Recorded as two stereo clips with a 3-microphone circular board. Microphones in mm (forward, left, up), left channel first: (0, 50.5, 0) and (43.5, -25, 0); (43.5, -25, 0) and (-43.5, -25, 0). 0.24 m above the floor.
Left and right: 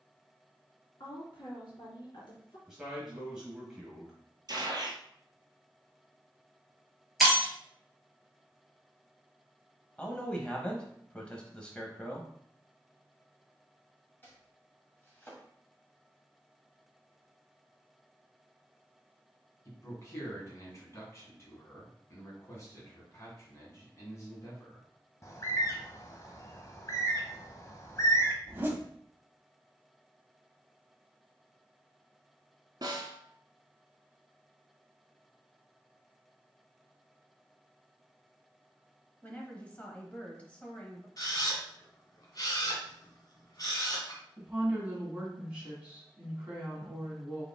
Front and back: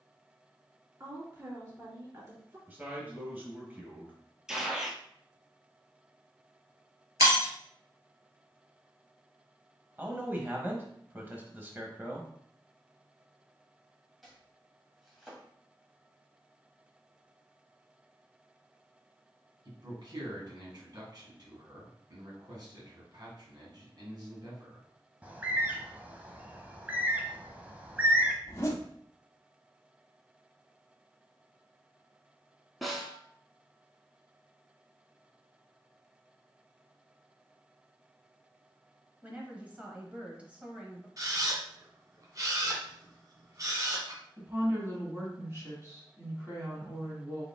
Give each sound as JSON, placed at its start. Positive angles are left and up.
{"t": 1.0, "sound": "a woman speaking", "azimuth_deg": 130, "distance_m": 2.5}
{"t": 2.7, "sound": "a man speaking", "azimuth_deg": -135, "distance_m": 1.0}
{"t": 4.5, "sound": "a gunshot", "azimuth_deg": -95, "distance_m": 0.9}
{"t": 7.2, "sound": "breaking glass", "azimuth_deg": -145, "distance_m": 2.0}
{"t": 10.0, "sound": "a man speaking", "azimuth_deg": 175, "distance_m": 1.0}
{"t": 14.2, "sound": "chopping", "azimuth_deg": 95, "distance_m": 1.6}
{"t": 19.6, "sound": "a man speaking", "azimuth_deg": 165, "distance_m": 2.0}
{"t": 25.2, "sound": "a bird", "azimuth_deg": 120, "distance_m": 0.7}
{"t": 28.4, "sound": "a zipper", "azimuth_deg": -10, "distance_m": 0.8}
{"t": 32.8, "sound": "a snare drum", "azimuth_deg": -90, "distance_m": 1.0}
{"t": 39.2, "sound": "a woman speaking", "azimuth_deg": 145, "distance_m": 1.0}
{"t": 41.2, "sound": "a camera shutter", "azimuth_deg": 150, "distance_m": 1.3}
{"t": 44.4, "sound": "a woman speaking", "azimuth_deg": -130, "distance_m": 2.5}